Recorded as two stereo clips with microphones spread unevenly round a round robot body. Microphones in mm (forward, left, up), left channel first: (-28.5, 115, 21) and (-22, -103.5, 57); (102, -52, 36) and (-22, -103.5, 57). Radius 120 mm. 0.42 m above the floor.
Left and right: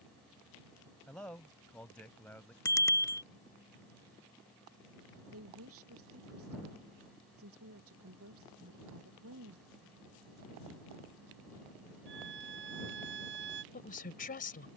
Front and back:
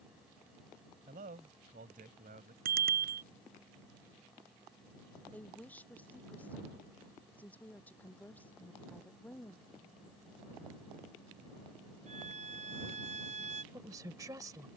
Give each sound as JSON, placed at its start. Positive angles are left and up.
{"t": 1.1, "sound": "a man speaking", "azimuth_deg": 175}
{"t": 2.6, "sound": "a bicycle bell", "azimuth_deg": 170}
{"t": 5.3, "sound": "a woman speaking", "azimuth_deg": -55}
{"t": 12.1, "sound": "a violin", "azimuth_deg": -125}
{"t": 13.7, "sound": "a woman speaking", "azimuth_deg": 130}